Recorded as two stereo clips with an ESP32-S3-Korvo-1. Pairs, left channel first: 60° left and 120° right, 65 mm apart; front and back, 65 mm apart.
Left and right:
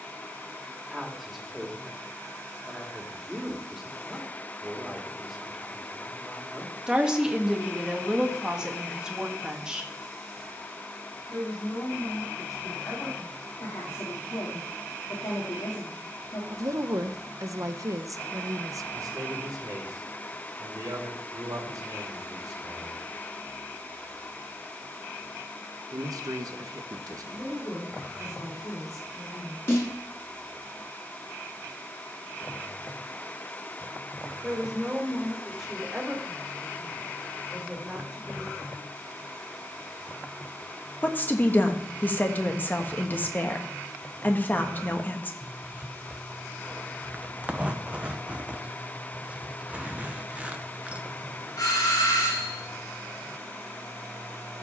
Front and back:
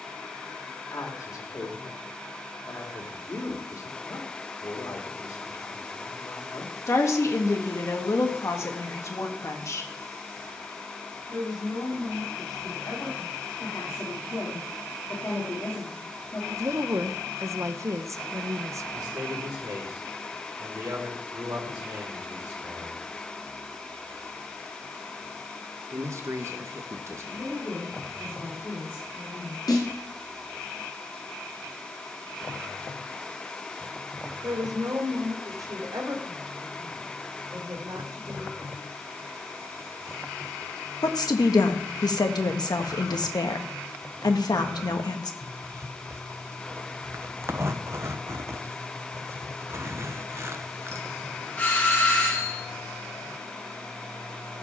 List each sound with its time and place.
0.9 s a woman speaking: 35° right, 2.5 m
6.9 s a woman speaking: 45° right, 1.3 m
11.3 s a woman speaking: 25° left, 6 m
13.6 s a woman speaking: 50° left, 2.5 m
16.5 s a woman speaking: 145° right, 0.8 m
18.9 s a man speaking: 150° right, 4 m
25.9 s a man speaking: 140° right, 1.1 m
27.2 s a woman speaking: 40° left, 5 m
29.7 s a snare drum: 10° left, 5 m
34.4 s a woman speaking: 165° left, 3 m
41.0 s a woman speaking: straight ahead, 1.2 m
45.4 s a zipper: 175° left, 0.8 m
51.6 s a doorbell: 60° left, 2.5 m